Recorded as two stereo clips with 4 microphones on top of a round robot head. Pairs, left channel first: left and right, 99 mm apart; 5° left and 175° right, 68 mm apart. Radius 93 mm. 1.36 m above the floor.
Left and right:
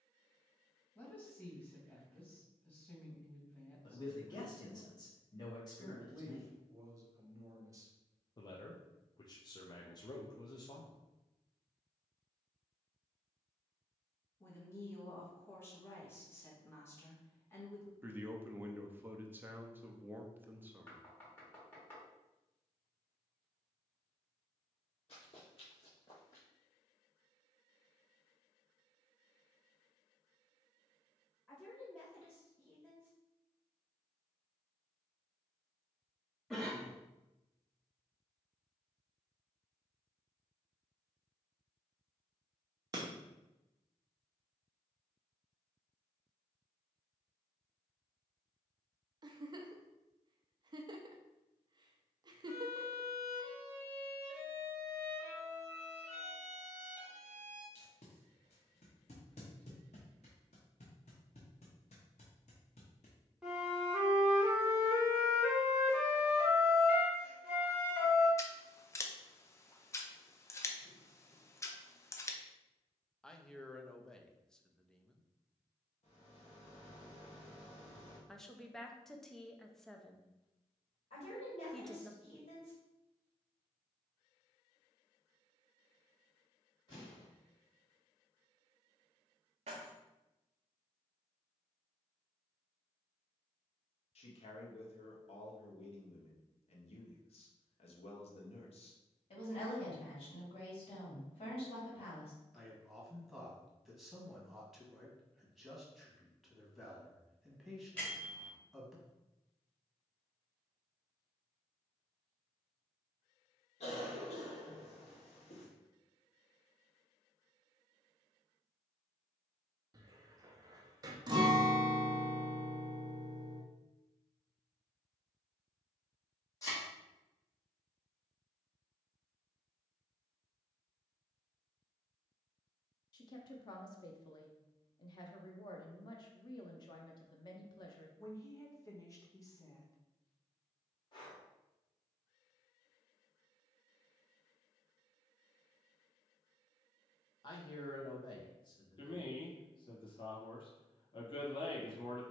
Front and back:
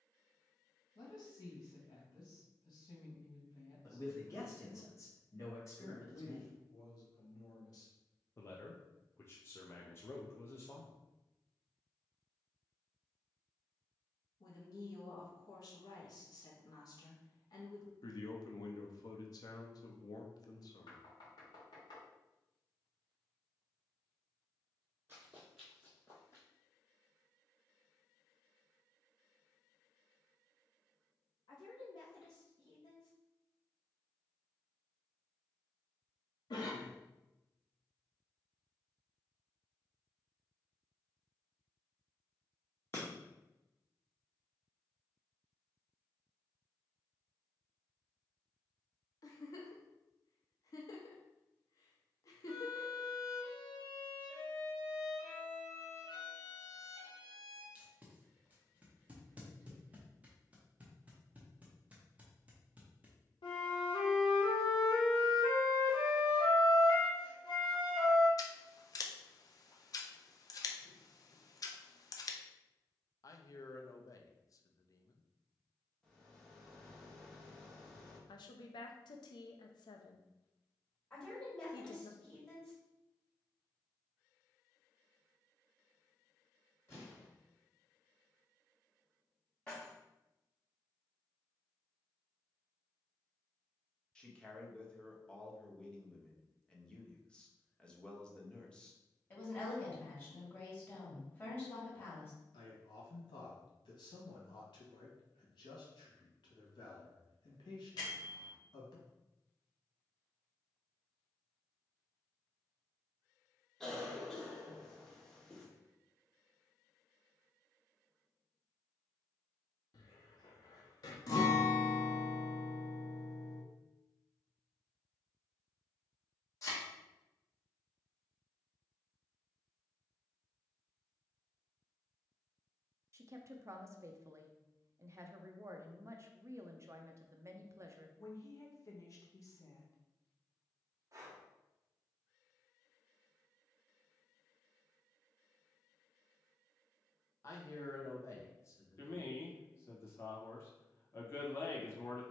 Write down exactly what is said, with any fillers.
"Let us see," said Oedipus, assuming in But advance with the guest incense, no experiment is made. Was enormous. The letter which Sir Magnus wrote was as follows: "With a meal of coarse rice," said master, "and with..." Through the open window floated sounds of warmth and summer. Are there any Methodist heathens? "I hear and obey," said the demon. "I shall be back to tea at seven. Are there any Methodist not... heathens? She carried with her all her waiting women and eunuchs, as well as the nurse. It was an elegant mansion of grey stone, furnished like a palace. I have often thought that someone ought to write a just tribute to their valor and patience of..." She kept her promise faithfully, and had her reward in much real enjoyment of the many pleasures. When he had finished, he said, "I hear and obey," said the... "To me," said the Sawhorse, "a good leg is more to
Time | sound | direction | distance
0.9 | a woman speaking | 15° left | 2 m
3.8 | a man speaking | 45° left | 1.9 m
5.8 | a man speaking | 30° right | 1.0 m
8.4 | a man speaking | 50° left | 0.6 m
14.4 | a woman speaking | 25° left | 1.3 m
18.0 | a man speaking | 20° right | 0.7 m
20.9 | knocking | 20° left | 1.7 m
25.1 | running footsteps | 130° left | 1.8 m
31.5 | a woman speaking | 10° left | 1.5 m
36.5 | a cough | 5° left | 1.0 m
42.9 | breaking glass | 60° right | 0.7 m
49.2 | a giggle | 40° right | 0.5 m
52.5 | a violin | 10° left | 1.4 m
57.8 | tape being pulled | 120° left | 0.8 m
63.4 | a flute | 5° right | 1.1 m
68.4 | scissors | 30° left | 0.6 m
73.2 | a man speaking | 10° left | 0.7 m
76.0 | a rattle | 85° left | 1.5 m
78.3 | a woman speaking | 5° left | 0.6 m
81.1 | a woman speaking | 70° left | 2 m
86.9 | an explosion | 45° left | 2.0 m
89.7 | keys jangling | 80° right | 0.8 m
94.2 | a man speaking | 80° left | 1.1 m
99.3 | a woman speaking | 60° left | 2 m
102.5 | a man speaking | straight ahead | 1.5 m
108.0 | a bell | 15° left | 2 m
113.8 | a cough | 85° left | 1.5 m
119.9 | a cupboard door | 35° right | 0.6 m
121.3 | a guitar | 40° right | 0.8 m
126.6 | a thud | 35° left | 1.2 m
133.1 | a woman speaking | 135° left | 0.5 m
138.2 | a woman speaking | 35° left | 1.0 m
141.1 | breathing | 140° left | 1.1 m
147.4 | a man speaking | 45° left | 1.2 m
149.0 | a man speaking | 50° left | 1.3 m